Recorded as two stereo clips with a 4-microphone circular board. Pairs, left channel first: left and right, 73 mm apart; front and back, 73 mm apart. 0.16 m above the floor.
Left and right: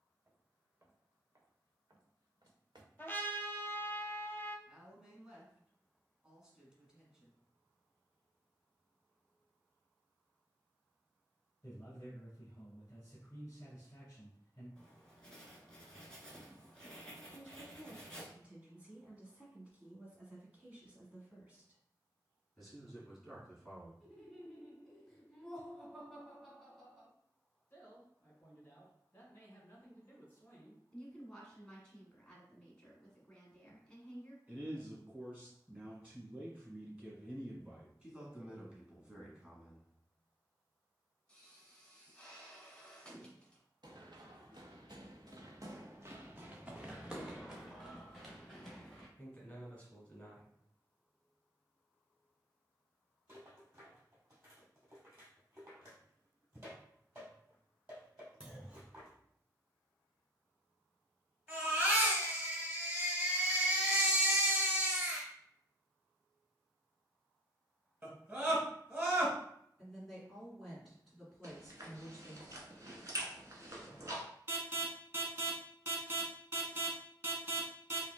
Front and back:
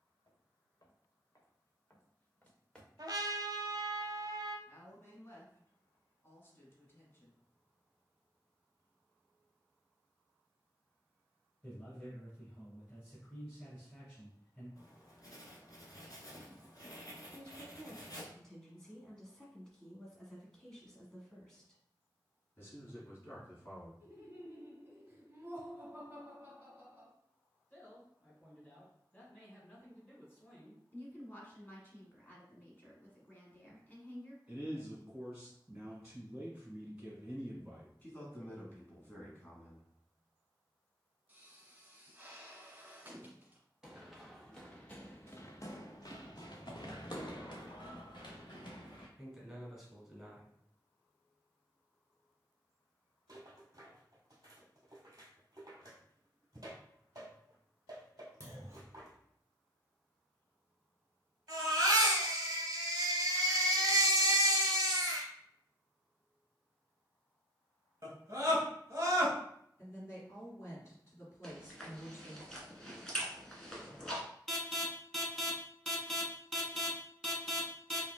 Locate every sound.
0.3 s footsteps: 20° right, 1.4 m; by 2.9 s 85° right, 1.5 m
3.0 s a trumpet: 150° left, 0.6 m
4.7 s a woman speaking: 20° right, 1.2 m
11.6 s a man speaking: 60° left, 1.4 m
14.8 s writing: 15° left, 1.1 m
17.3 s a woman speaking: 70° right, 1.1 m
22.6 s a man speaking: straight ahead, 1.7 m
24.0 s laughter: straight behind, 1.2 m
27.7 s a man speaking: 40° left, 1.8 m
30.9 s a woman speaking: 25° left, 1.2 m
34.5 s a man speaking: 135° right, 1.6 m
38.0 s a man speaking: 30° right, 1.4 m
41.3 s a pop: 155° left, 1.4 m
43.8 s running footsteps: 100° right, 1.3 m; by 49.1 s 10° left, 2.5 m
49.2 s a man speaking: 100° left, 1.2 m
53.3 s a rattle: 145° right, 1.8 m
58.4 s a clunk: 160° right, 1.0 m
61.5 s a baby crying: 150° right, 2 m
68.0 s a scream: 145° right, 1.6 m
69.8 s a woman speaking: straight ahead, 2 m
71.4 s chewing: 80° right, 1.1 m
74.5 s an alarm: 85° right, 0.9 m